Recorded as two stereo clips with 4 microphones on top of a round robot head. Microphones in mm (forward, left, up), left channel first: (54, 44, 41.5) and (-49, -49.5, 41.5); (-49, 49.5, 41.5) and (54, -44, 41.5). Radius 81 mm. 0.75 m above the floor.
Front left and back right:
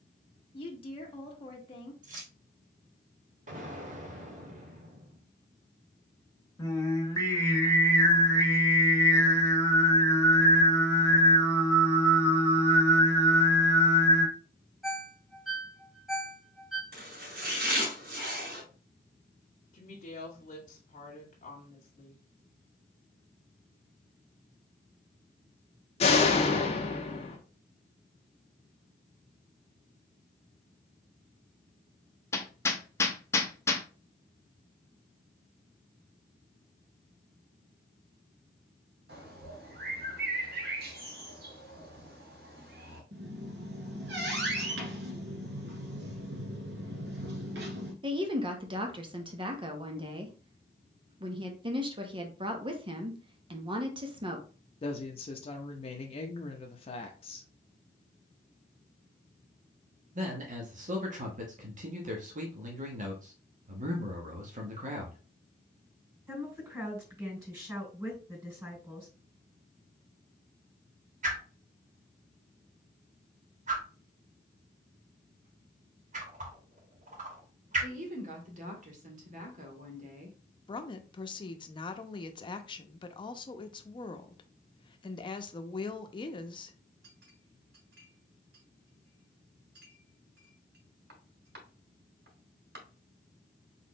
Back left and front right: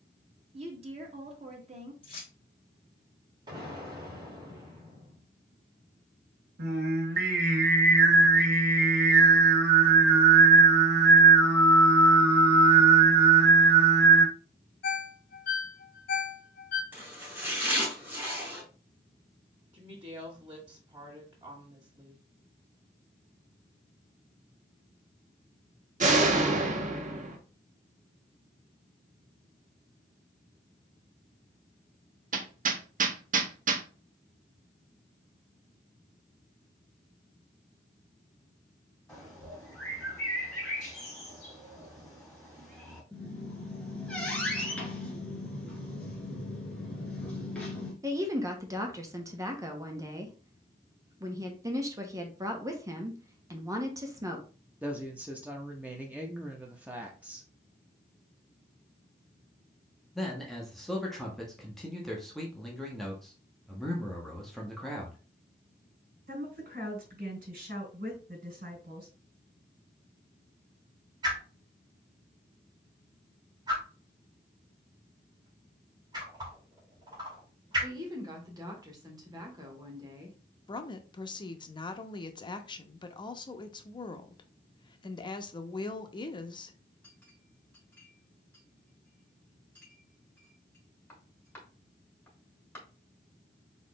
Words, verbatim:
You dear old horrid thing. Jimmy Dale's lips parted ominously. They even got the doctor some tobacco one day, when he had finished what he had brought with him and wanted to smoke. Does he insist on remaining ignorant of the facts? Then, as the silver trumpets continued their sweet, lingering notes, a murmur arose from the crowd. Some of the crowds began to shout with the disciples. They even got the doctor some tobacco one day. From it proceeds not only its action, but also its world. And as the will is,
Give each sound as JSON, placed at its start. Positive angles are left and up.
{"t": 0.5, "sound": "a woman speaking", "azimuth_deg": -5, "distance_m": 1.3}
{"t": 2.0, "sound": "keys jangling", "azimuth_deg": -170, "distance_m": 2.5}
{"t": 3.5, "sound": "an explosion", "azimuth_deg": -105, "distance_m": 2.0}
{"t": 6.6, "sound": "singing", "azimuth_deg": -30, "distance_m": 1.3}
{"t": 14.8, "sound": "a ringtone", "azimuth_deg": 135, "distance_m": 0.9}
{"t": 16.9, "sound": "chopping", "azimuth_deg": -120, "distance_m": 2.5}
{"t": 19.7, "sound": "a woman speaking", "azimuth_deg": 15, "distance_m": 1.7}
{"t": 26.0, "sound": "a door slam", "azimuth_deg": -5, "distance_m": 1.0}
{"t": 32.3, "sound": "hammering", "azimuth_deg": -30, "distance_m": 0.8}
{"t": 39.1, "sound": "a bird", "azimuth_deg": -140, "distance_m": 3.0}
{"t": 43.1, "sound": "a squeak", "azimuth_deg": -140, "distance_m": 1.5}
{"t": 48.0, "sound": "a woman speaking", "azimuth_deg": -100, "distance_m": 1.0}
{"t": 54.8, "sound": "a woman speaking", "azimuth_deg": 35, "distance_m": 0.7}
{"t": 60.1, "sound": "a man speaking", "azimuth_deg": -135, "distance_m": 1.2}
{"t": 66.3, "sound": "a woman speaking", "azimuth_deg": -70, "distance_m": 3.0}
{"t": 71.2, "sound": "a whoosh", "azimuth_deg": -105, "distance_m": 2.0}
{"t": 77.8, "sound": "a woman speaking", "azimuth_deg": -105, "distance_m": 1.8}
{"t": 80.7, "sound": "a woman speaking", "azimuth_deg": 90, "distance_m": 0.7}
{"t": 87.0, "sound": "a clink", "azimuth_deg": -145, "distance_m": 3.0}